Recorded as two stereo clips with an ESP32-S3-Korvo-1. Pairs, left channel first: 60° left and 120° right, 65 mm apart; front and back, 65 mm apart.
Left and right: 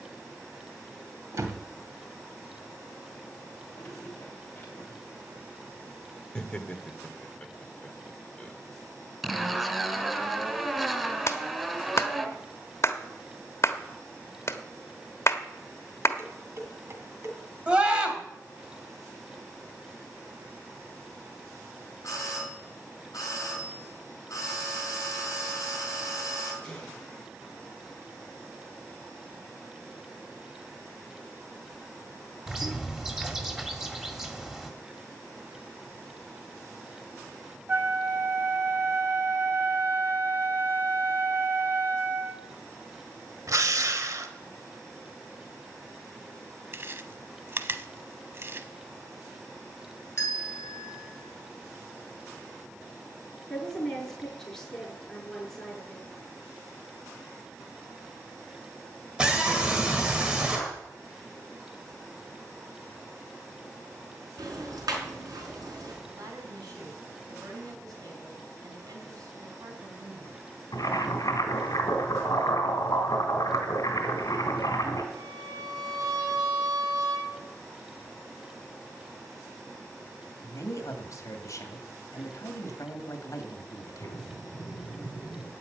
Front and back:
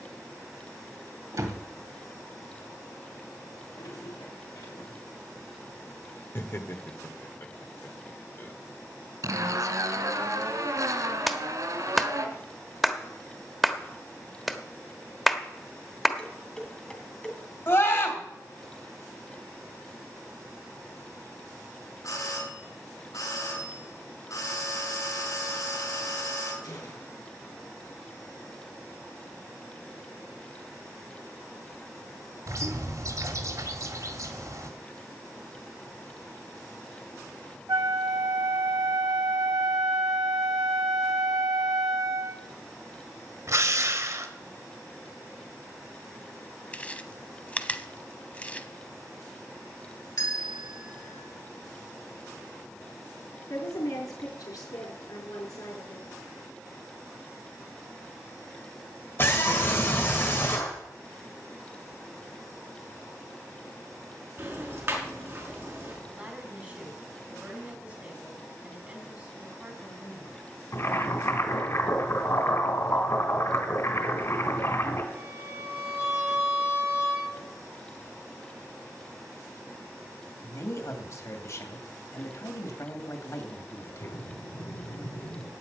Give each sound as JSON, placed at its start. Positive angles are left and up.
{"t": 1.3, "sound": "a door slam", "azimuth_deg": -155, "distance_m": 1.9}
{"t": 3.8, "sound": "dripping", "azimuth_deg": -5, "distance_m": 7.5}
{"t": 6.3, "sound": "laughter", "azimuth_deg": -5, "distance_m": 1.4}
{"t": 9.2, "sound": "a zipper", "azimuth_deg": 155, "distance_m": 1.9}
{"t": 11.3, "sound": "a clap", "azimuth_deg": 85, "distance_m": 1.2}
{"t": 16.2, "sound": "dishes clattering", "azimuth_deg": -80, "distance_m": 2.5}
{"t": 17.7, "sound": "a scream", "azimuth_deg": -50, "distance_m": 3.0}
{"t": 22.0, "sound": "a doorbell", "azimuth_deg": 25, "distance_m": 6.5}
{"t": 26.6, "sound": "a gunshot", "azimuth_deg": -15, "distance_m": 6.5}
{"t": 32.5, "sound": "a bird", "azimuth_deg": 160, "distance_m": 1.7}
{"t": 37.7, "sound": "a flute", "azimuth_deg": 180, "distance_m": 1.0}
{"t": 43.5, "sound": "a drill", "azimuth_deg": -145, "distance_m": 1.2}
{"t": 46.7, "sound": "chewing", "azimuth_deg": -70, "distance_m": 0.9}
{"t": 50.2, "sound": "a bell", "azimuth_deg": 15, "distance_m": 3.5}
{"t": 53.5, "sound": "a woman speaking", "azimuth_deg": -20, "distance_m": 5.5}
{"t": 59.2, "sound": "a scream", "azimuth_deg": -45, "distance_m": 1.8}
{"t": 64.4, "sound": "ticking", "azimuth_deg": -130, "distance_m": 5.5}
{"t": 66.1, "sound": "a woman speaking", "azimuth_deg": -110, "distance_m": 4.5}
{"t": 70.7, "sound": "boiling", "azimuth_deg": 40, "distance_m": 2.5}
{"t": 75.1, "sound": "a violin", "azimuth_deg": -130, "distance_m": 4.0}
{"t": 80.4, "sound": "a man speaking", "azimuth_deg": 30, "distance_m": 2.5}
{"t": 84.0, "sound": "breathing", "azimuth_deg": 15, "distance_m": 6.5}